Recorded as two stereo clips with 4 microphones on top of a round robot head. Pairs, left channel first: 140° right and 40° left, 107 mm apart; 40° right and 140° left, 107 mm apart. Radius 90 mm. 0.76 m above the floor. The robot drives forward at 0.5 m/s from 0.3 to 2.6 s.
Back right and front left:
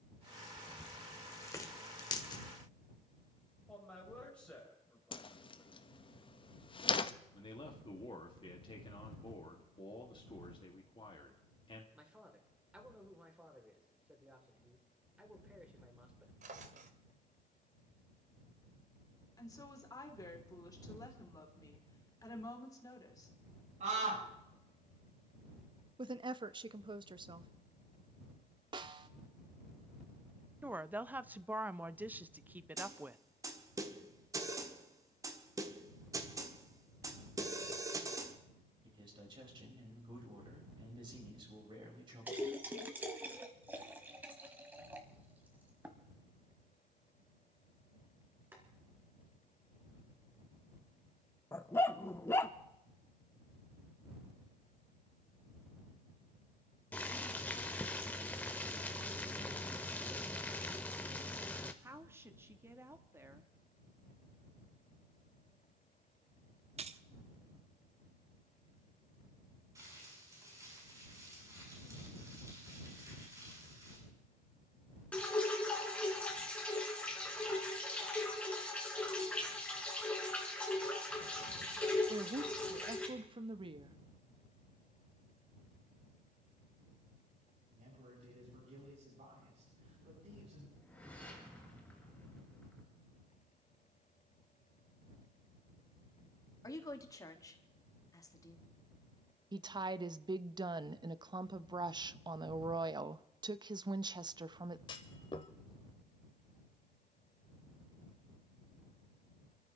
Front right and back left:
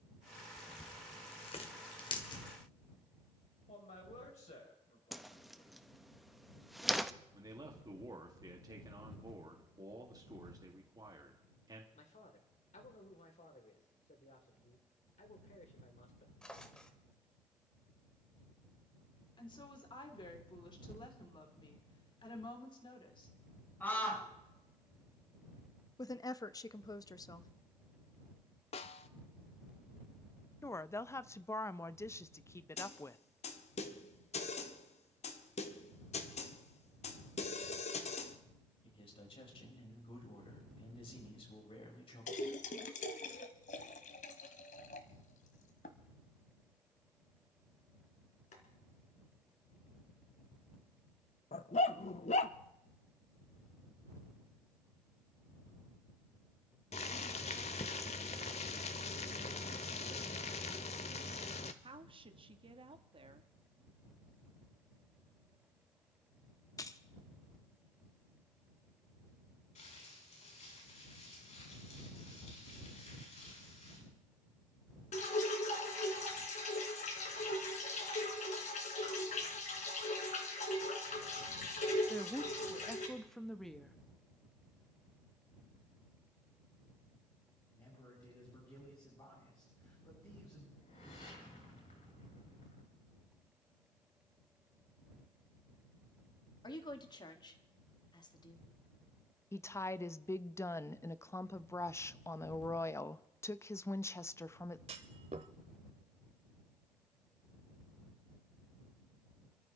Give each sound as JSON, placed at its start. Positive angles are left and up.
{"t": 0.6, "sound": "tearing paper", "azimuth_deg": -65, "distance_m": 2.0}
{"t": 3.7, "sound": "a man speaking", "azimuth_deg": -60, "distance_m": 3.5}
{"t": 5.1, "sound": "a whoosh", "azimuth_deg": -130, "distance_m": 0.9}
{"t": 7.3, "sound": "a man speaking", "azimuth_deg": -170, "distance_m": 2.0}
{"t": 11.9, "sound": "a man speaking", "azimuth_deg": -40, "distance_m": 3.0}
{"t": 16.4, "sound": "a drawer", "azimuth_deg": 40, "distance_m": 1.2}
{"t": 19.4, "sound": "a woman speaking", "azimuth_deg": -85, "distance_m": 3.0}
{"t": 23.8, "sound": "a scream", "azimuth_deg": 35, "distance_m": 5.5}
{"t": 26.0, "sound": "a woman speaking", "azimuth_deg": 10, "distance_m": 0.7}
{"t": 28.7, "sound": "a snare drum", "azimuth_deg": -10, "distance_m": 0.7}
{"t": 30.6, "sound": "a woman speaking", "azimuth_deg": -15, "distance_m": 0.6}
{"t": 32.8, "sound": "a snare drum", "azimuth_deg": -20, "distance_m": 1.4}
{"t": 38.8, "sound": "a man speaking", "azimuth_deg": -5, "distance_m": 5.0}
{"t": 42.3, "sound": "a splash", "azimuth_deg": -35, "distance_m": 1.1}
{"t": 48.5, "sound": "boiling", "azimuth_deg": -30, "distance_m": 3.5}
{"t": 51.5, "sound": "a dog barking", "azimuth_deg": -70, "distance_m": 0.5}
{"t": 56.9, "sound": "boiling", "azimuth_deg": -65, "distance_m": 0.5}
{"t": 61.8, "sound": "a woman speaking", "azimuth_deg": 105, "distance_m": 1.3}
{"t": 66.8, "sound": "keys jangling", "azimuth_deg": 20, "distance_m": 0.9}
{"t": 69.8, "sound": "crumpling", "azimuth_deg": -20, "distance_m": 8.0}
{"t": 75.1, "sound": "dripping", "azimuth_deg": -60, "distance_m": 2.5}
{"t": 82.1, "sound": "a woman speaking", "azimuth_deg": 45, "distance_m": 1.0}
{"t": 87.7, "sound": "a man speaking", "azimuth_deg": 15, "distance_m": 8.0}
{"t": 90.8, "sound": "a whoosh", "azimuth_deg": -60, "distance_m": 6.5}
{"t": 96.6, "sound": "a woman speaking", "azimuth_deg": -85, "distance_m": 1.9}
{"t": 99.5, "sound": "a woman speaking", "azimuth_deg": 15, "distance_m": 0.6}
{"t": 104.9, "sound": "a clunk", "azimuth_deg": 175, "distance_m": 0.7}